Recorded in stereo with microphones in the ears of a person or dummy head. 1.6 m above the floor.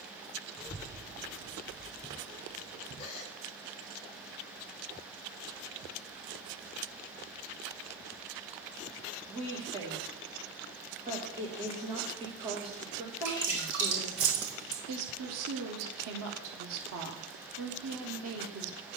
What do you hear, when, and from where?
0.6 s a child speaking: 5° left (ahead or behind), 0.7 m; by 2.9 s 60° right (ahead or behind), 2 m
3.0 s a gasp: 10° left (ahead or behind), 1.4 m
9.3 s a woman speaking: 25° right (ahead or behind), 3 m
13.2 s dripping: 70° right (ahead or behind), 4 m
14.9 s a woman speaking: 75° right (ahead or behind), 1.3 m